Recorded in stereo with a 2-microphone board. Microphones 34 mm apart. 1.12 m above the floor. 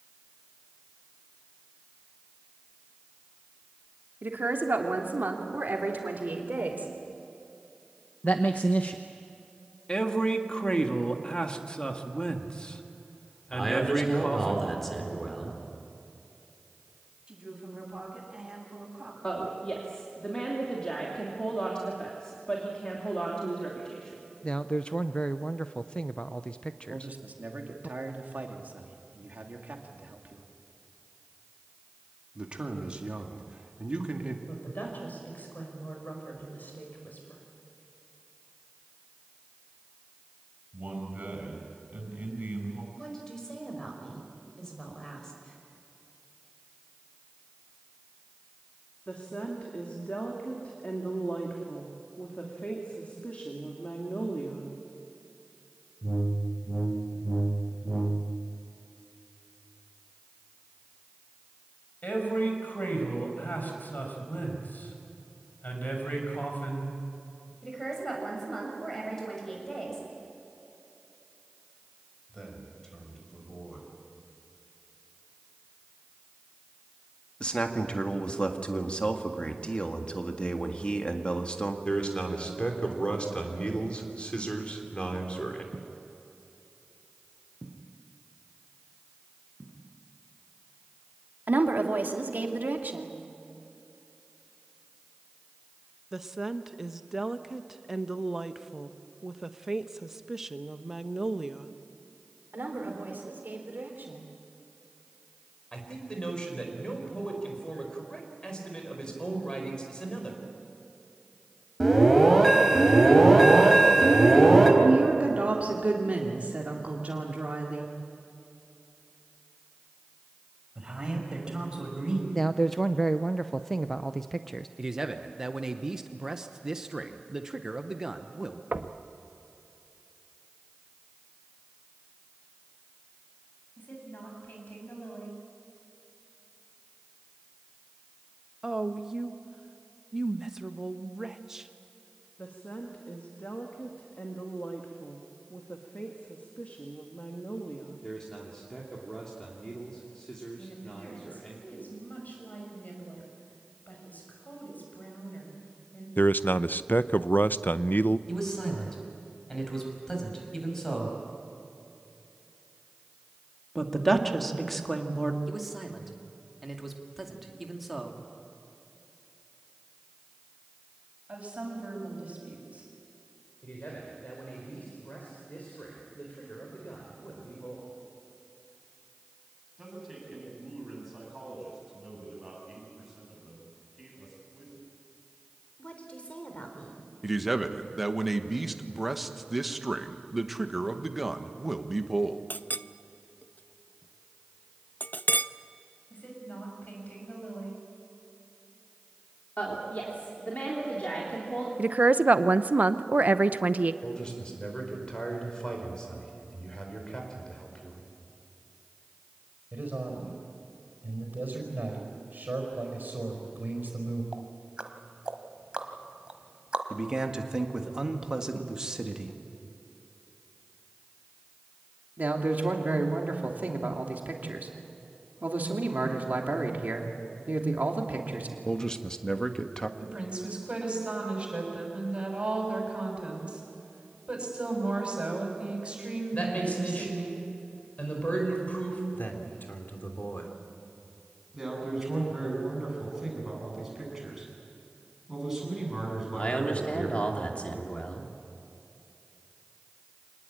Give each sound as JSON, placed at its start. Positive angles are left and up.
{"t": 4.2, "sound": "a woman speaking", "side_deg": -85, "distance_m": 2.5}
{"t": 8.2, "sound": "a man speaking", "side_deg": 60, "distance_m": 0.9}
{"t": 9.9, "sound": "a man speaking", "side_deg": 30, "distance_m": 1.9}
{"t": 13.5, "sound": "a man speaking", "side_deg": 5, "distance_m": 4.0}
{"t": 17.3, "sound": "a woman speaking", "side_deg": -25, "distance_m": 7.5}
{"t": 19.2, "sound": "a woman speaking", "side_deg": 25, "distance_m": 2.5}
{"t": 24.4, "sound": "a man speaking", "side_deg": 35, "distance_m": 0.6}
{"t": 26.9, "sound": "a man speaking", "side_deg": -60, "distance_m": 2.5}
{"t": 32.4, "sound": "a man speaking", "side_deg": -35, "distance_m": 2.0}
{"t": 34.5, "sound": "a woman speaking", "side_deg": 60, "distance_m": 6.0}
{"t": 40.7, "sound": "a man speaking", "side_deg": -60, "distance_m": 5.5}
{"t": 42.9, "sound": "a woman speaking", "side_deg": 20, "distance_m": 5.5}
{"t": 49.1, "sound": "a woman speaking", "side_deg": 45, "distance_m": 2.0}
{"t": 56.0, "sound": "a whoosh", "side_deg": 15, "distance_m": 1.4}
{"t": 62.0, "sound": "a man speaking", "side_deg": 60, "distance_m": 5.0}
{"t": 67.6, "sound": "a woman speaking", "side_deg": 15, "distance_m": 7.5}
{"t": 72.3, "sound": "a man speaking", "side_deg": 15, "distance_m": 6.5}
{"t": 77.4, "sound": "a man speaking", "side_deg": 35, "distance_m": 1.8}
{"t": 81.8, "sound": "a man speaking", "side_deg": 35, "distance_m": 3.0}
{"t": 85.7, "sound": "footsteps", "side_deg": 35, "distance_m": 2.5}
{"t": 91.5, "sound": "a woman speaking", "side_deg": -70, "distance_m": 2.0}
{"t": 96.1, "sound": "a woman speaking", "side_deg": -15, "distance_m": 1.0}
{"t": 102.5, "sound": "a woman speaking", "side_deg": -85, "distance_m": 3.5}
{"t": 105.7, "sound": "a man speaking", "side_deg": 30, "distance_m": 4.5}
{"t": 111.8, "sound": "an alarm", "side_deg": 5, "distance_m": 4.5}
{"t": 114.8, "sound": "a woman speaking", "side_deg": -45, "distance_m": 2.0}
{"t": 120.8, "sound": "a man speaking", "side_deg": -25, "distance_m": 6.0}
{"t": 122.3, "sound": "a man speaking", "side_deg": 10, "distance_m": 0.6}
{"t": 124.8, "sound": "a man speaking", "side_deg": -15, "distance_m": 1.0}
{"t": 128.7, "sound": "knocking", "side_deg": -50, "distance_m": 0.9}
{"t": 133.8, "sound": "a woman speaking", "side_deg": 70, "distance_m": 6.0}
{"t": 138.6, "sound": "a woman speaking", "side_deg": -15, "distance_m": 1.2}
{"t": 142.4, "sound": "a woman speaking", "side_deg": 60, "distance_m": 1.8}
{"t": 148.0, "sound": "a man speaking", "side_deg": 20, "distance_m": 2.5}
{"t": 150.6, "sound": "a woman speaking", "side_deg": 55, "distance_m": 6.5}
{"t": 156.2, "sound": "a man speaking", "side_deg": 75, "distance_m": 0.5}
{"t": 158.3, "sound": "a man speaking", "side_deg": 15, "distance_m": 5.5}
{"t": 163.8, "sound": "a woman speaking", "side_deg": 5, "distance_m": 1.8}
{"t": 165.5, "sound": "a man speaking", "side_deg": 0, "distance_m": 2.5}
{"t": 171.3, "sound": "a woman speaking", "side_deg": -40, "distance_m": 6.5}
{"t": 173.6, "sound": "a man speaking", "side_deg": 60, "distance_m": 4.5}
{"t": 179.8, "sound": "a man speaking", "side_deg": -5, "distance_m": 9.0}
{"t": 185.8, "sound": "a woman speaking", "side_deg": 45, "distance_m": 4.0}
{"t": 187.2, "sound": "a man speaking", "side_deg": -5, "distance_m": 1.3}
{"t": 192.5, "sound": "a clink", "side_deg": 65, "distance_m": 0.5}
{"t": 196.1, "sound": "a woman speaking", "side_deg": 60, "distance_m": 7.0}
{"t": 199.6, "sound": "a woman speaking", "side_deg": 50, "distance_m": 3.5}
{"t": 201.8, "sound": "a woman speaking", "side_deg": -50, "distance_m": 0.8}
{"t": 204.0, "sound": "a man speaking", "side_deg": 25, "distance_m": 5.0}
{"t": 209.7, "sound": "a man speaking", "side_deg": -75, "distance_m": 4.5}
{"t": 214.3, "sound": "ticking", "side_deg": -35, "distance_m": 1.4}
{"t": 216.9, "sound": "a man speaking", "side_deg": -25, "distance_m": 1.9}
{"t": 222.2, "sound": "a man speaking", "side_deg": -60, "distance_m": 2.5}
{"t": 228.7, "sound": "a man speaking", "side_deg": 25, "distance_m": 1.3}
{"t": 230.0, "sound": "a woman speaking", "side_deg": -35, "distance_m": 6.5}
{"t": 236.3, "sound": "a man speaking", "side_deg": 45, "distance_m": 6.0}
{"t": 239.1, "sound": "a man speaking", "side_deg": 85, "distance_m": 3.0}
{"t": 241.5, "sound": "a man speaking", "side_deg": -10, "distance_m": 9.0}
{"t": 246.3, "sound": "a man speaking", "side_deg": 40, "distance_m": 2.5}